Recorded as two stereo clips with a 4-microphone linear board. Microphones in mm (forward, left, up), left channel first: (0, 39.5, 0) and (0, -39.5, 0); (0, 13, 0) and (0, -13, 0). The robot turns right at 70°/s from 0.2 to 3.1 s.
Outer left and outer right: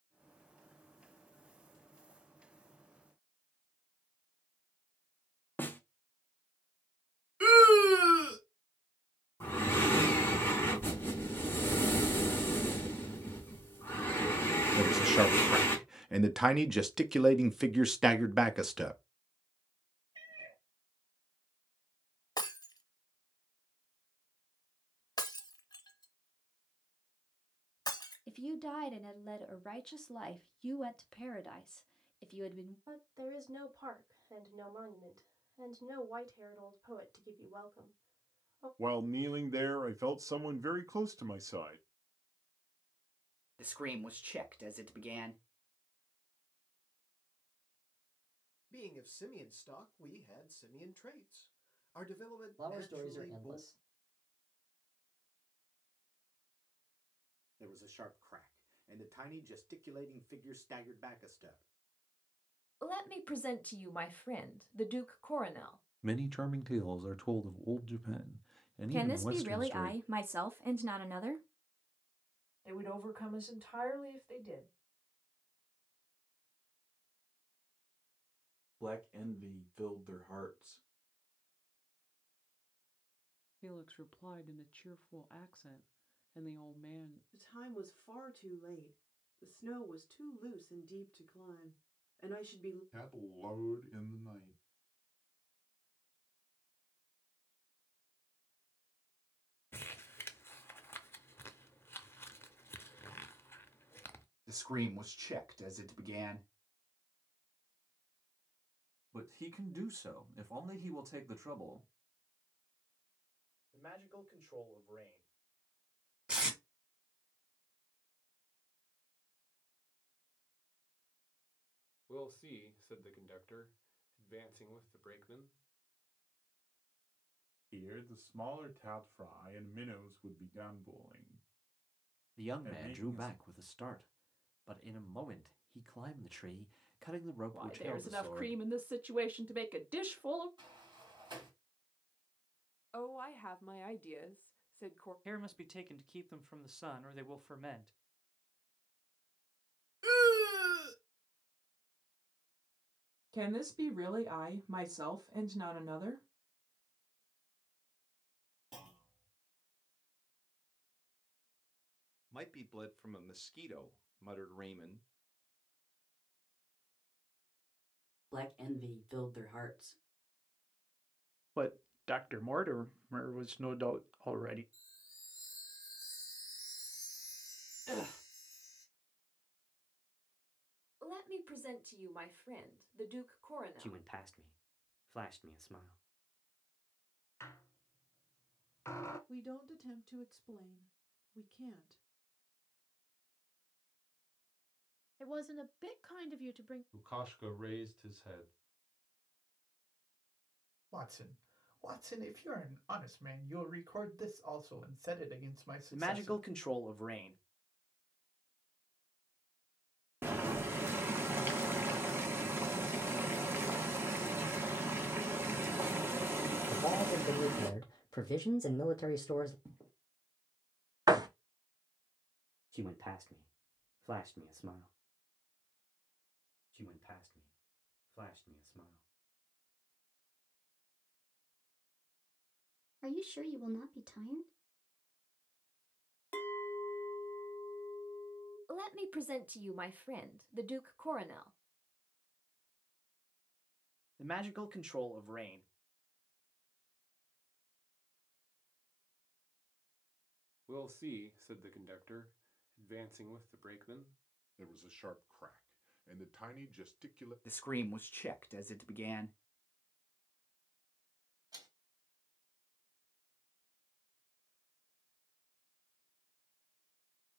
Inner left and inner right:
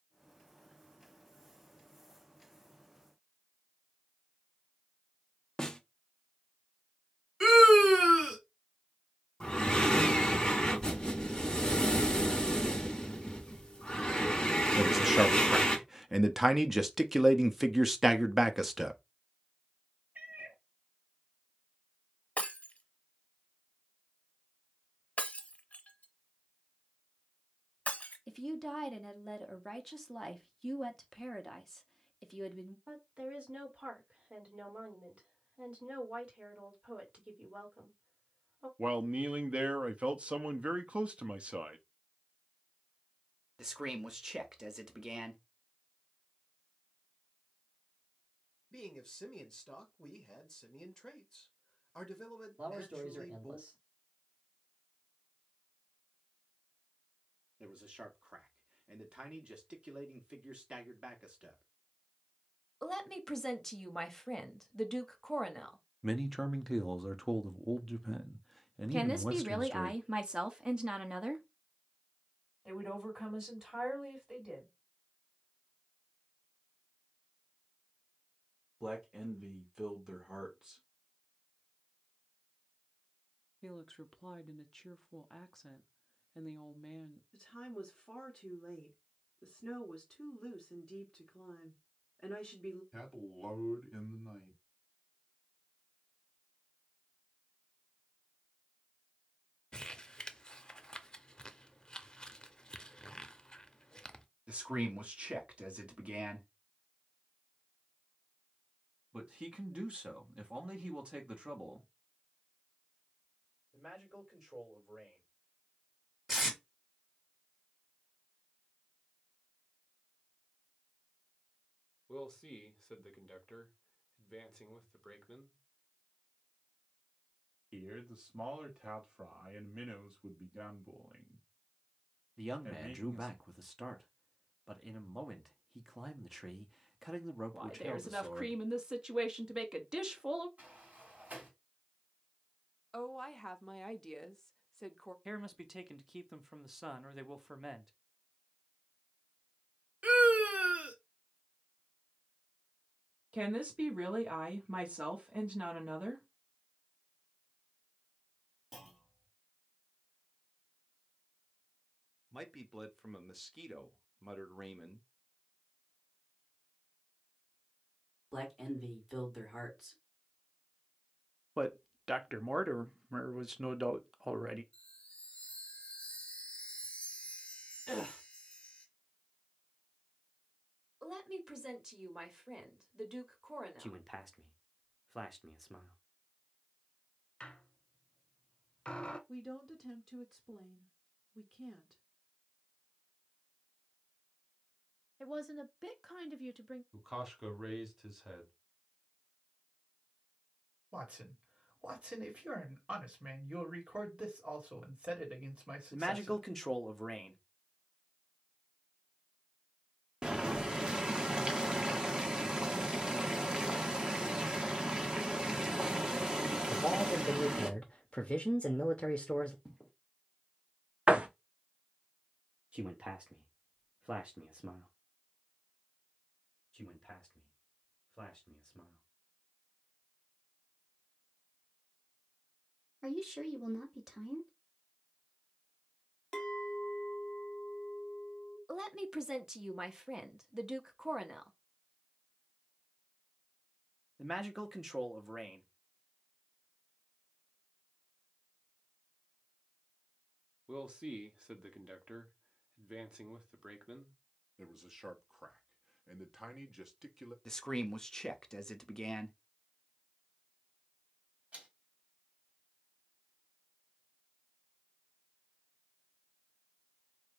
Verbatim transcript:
There was a sharp crack, and the tiny gesticulating figure staggered back a step. If you died and had led a righteous life, you went to paradise. If you had been... But there is no park, and no monument, and no white-haired old poet to give you welcome. Oh. While kneeling there, I felt someone very close to my side. The scream was checked as it began. Being of simian stock, we had simian traits. Our development Flower stories are endless. There was a sharp crack, and the tiny gesticulating figure staggered back a step. Let me present to you my friend, the Duke Coronel. Many charming tales are told of old Japan, and Can even this Western be really story. I, myself, and not another? They would overcome us entirely if they did. Black envy filled their hearts. Felix replied in a cheerful accent, and the old man... The time was far too late. The snow was too loose and deep to climb, and I should be... Cattle lowed in the night. The scream was checked as it began. But he can do so, if only he will take the trouble. The magical control of rain. We'll see, said the conductor, advancing with the brakeman. Here, the smaller tout fry and minnows would be gamboling. The young man drew back with a start, but in a moment he climbed the tree, cutting the rope Why, which held the sword. There's enough cream in this situation to make a dish full of... Oh, I have my ideas, said Cor... Care must be taken to keep them from the sun, or they will ferment. Can this be really I, myself, and not another? Might be bled from a mosquito, muttered Raymond. Black envy filled their hearts. But Doctor Mortimer was no doubt already. Ugh. Let me present to you my friend, the Duke Coronel. She went past me, flashed me a smile. We don't attempt to explain. We can't. It wasn't a bit kind of you to bring... Lukashka raised his head. Watson, Watson, if you're an honest man, you'll record this also and set it against my successor. The magical control of rain. The ball had been repaired, provisions and military stores... She went past me, flashed me a smile. She went past me, flashed me a smile. Are you sure you will not be tired? Let me present to you my friend, the Duke Coronel. The magical control of rain. We'll see, said the conductor, advancing with the brakeman. There was a sharp crack, and the tiny gesticulate... The scream was checked as it began.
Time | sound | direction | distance
5.6 | a snare drum | 20° left (ahead or behind) | 0.6 m
7.4 | a scream | 10° right (ahead or behind) | 2 m
9.4 | breathing | 25° left (ahead or behind) | 1.0 m
14.8 | a man speaking | 5° right (ahead or behind) | 0.5 m
20.1 | a cat meowing | 70° right (ahead or behind) | 1.0 m
22.4 | breaking glass | 50° left (ahead or behind) | 0.8 m
28.3 | a woman speaking | 5° left (ahead or behind) | 0.9 m
32.9 | a woman speaking | 45° right (ahead or behind) | 1.5 m
38.8 | a man speaking | 40° right (ahead or behind) | 0.6 m
43.6 | a man speaking | 20° right (ahead or behind) | 1.0 m
48.7 | a man speaking | 20° left (ahead or behind) | 1.1 m
52.6 | a man speaking | 45° right (ahead or behind) | 1.3 m
57.6 | a man speaking | 35° right (ahead or behind) | 1.1 m
62.8 | a woman speaking | 20° left (ahead or behind) | 0.8 m
66.0 | a man speaking | 5° left (ahead or behind) | 0.6 m
68.9 | a woman speaking | 25° right (ahead or behind) | 0.7 m
72.7 | a woman speaking | 10° right (ahead or behind) | 2 m
78.8 | a man speaking | 15° right (ahead or behind) | 1.1 m
83.6 | a woman speaking | 15° left (ahead or behind) | 0.7 m
87.3 | a woman speaking | 15° left (ahead or behind) | 1.3 m
92.9 | a man speaking | 5° right (ahead or behind) | 2.0 m
99.7 | crumpling | 30° left (ahead or behind) | 0.5 m
104.5 | a man speaking | 45° right (ahead or behind) | 1.2 m
109.1 | a man speaking | 40° right (ahead or behind) | 1.2 m
113.7 | a man speaking | 15° right (ahead or behind) | 1.7 m
116.3 | tape being pulled | 10° right (ahead or behind) | 2 m
122.1 | a man speaking | 20° left (ahead or behind) | 1.2 m
127.7 | a man speaking | 30° right (ahead or behind) | 1.1 m
132.4 | a man speaking | centre (ahead or behind) | 0.9 m
137.5 | a woman speaking | 20° right (ahead or behind) | 0.8 m
140.6 | a sliding door | 65° right (ahead or behind) | 2 m
142.9 | a woman speaking | 20° left (ahead or behind) | 0.5 m
145.2 | a man speaking | 5° right (ahead or behind) | 0.6 m
150.0 | a scream | 50° right (ahead or behind) | 0.7 m
153.3 | a woman speaking | 50° right (ahead or behind) | 1.0 m
158.7 | a clunk | 5° right (ahead or behind) | 1.5 m
162.3 | a man speaking | 5° left (ahead or behind) | 0.6 m
168.3 | a man speaking | 10° right (ahead or behind) | 1.8 m
171.6 | a man speaking | 10° right (ahead or behind) | 0.6 m
174.7 | a chime | 40° left (ahead or behind) | 1.1 m
177.9 | a gasp | 10° left (ahead or behind) | 1.4 m
181.0 | a woman speaking | 20° right (ahead or behind) | 1.3 m
183.8 | a man speaking | 5° left (ahead or behind) | 0.7 m
187.4 | a squeak | 35° left (ahead or behind) | 0.7 m
189.3 | a woman speaking | centre (ahead or behind) | 0.8 m
195.2 | a woman speaking | 5° right (ahead or behind) | 0.7 m
196.9 | a man speaking | 10° right (ahead or behind) | 1.5 m
200.9 | a man speaking | 45° right (ahead or behind) | 1.5 m
205.9 | a man speaking | 10° left (ahead or behind) | 0.9 m
210.2 | boiling | 25° right (ahead or behind) | 0.8 m
216.7 | a man speaking | 40° left (ahead or behind) | 0.7 m
219.7 | footsteps | 25° right (ahead or behind) | 1.6 m
221.1 | a door slam | 50° right (ahead or behind) | 0.6 m
222.7 | a man speaking | 40° right (ahead or behind) | 0.7 m
226.7 | a man speaking | 20° left (ahead or behind) | 1.6 m
233.0 | a woman speaking | 15° right (ahead or behind) | 1.5 m
236.3 | a clink | 20° left (ahead or behind) | 0.9 m
238.7 | a woman speaking | 20° right (ahead or behind) | 0.8 m
244.2 | a man speaking | 10° right (ahead or behind) | 0.9 m
250.7 | a man speaking | 30° right (ahead or behind) | 0.9 m
254.6 | a man speaking | 10° right (ahead or behind) | 0.9 m
257.4 | a man speaking | 25° left (ahead or behind) | 0.6 m
261.5 | a man speaking | 50° right (ahead or behind) | 1.7 m